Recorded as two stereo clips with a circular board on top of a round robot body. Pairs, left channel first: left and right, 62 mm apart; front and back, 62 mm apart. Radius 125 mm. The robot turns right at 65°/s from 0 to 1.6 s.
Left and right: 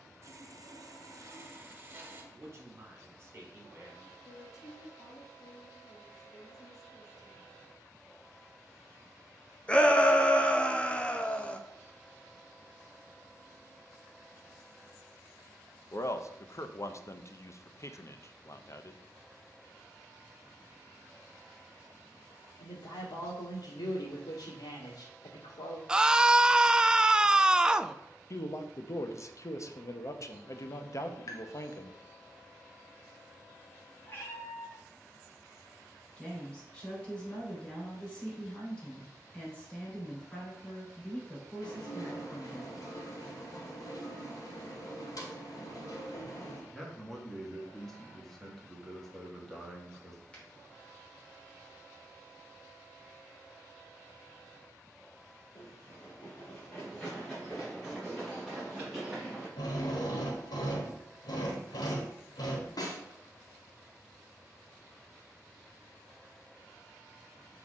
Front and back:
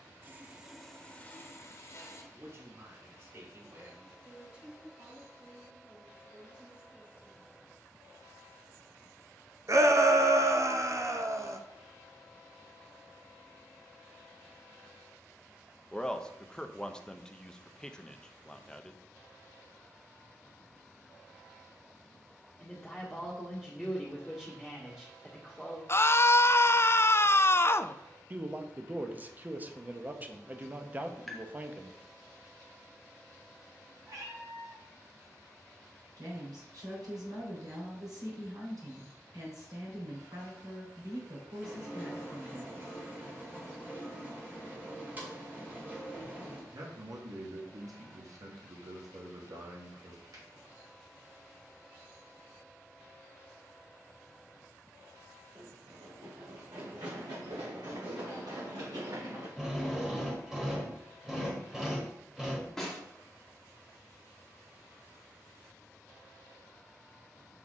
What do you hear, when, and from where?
0.2 s sawing: 125° right, 1.2 m; by 2.2 s 35° right, 1.2 m
2.3 s a man speaking: 135° right, 3 m
4.2 s a woman speaking: 110° left, 1.9 m
9.7 s a shout: 160° left, 1.0 m
15.9 s a man speaking: 75° left, 0.7 m
22.6 s a man speaking: 95° left, 1.8 m
25.9 s a scream: 20° right, 0.5 m
28.3 s a man speaking: 120° left, 0.8 m
31.3 s tapping: 90° left, 1.1 m
34.1 s a cat meowing: 150° left, 2.5 m
36.2 s a woman speaking: 160° left, 4 m
41.6 s dishes clattering: 120° left, 2 m
46.7 s a man speaking: 175° left, 1.7 m
50.3 s a finger snap: 165° left, 3 m
55.5 s running footsteps: 140° left, 1.9 m; by 59.5 s 170° right, 5 m
59.6 s a drill: 100° left, 1.4 m
62.8 s a snare drum: 85° left, 2.5 m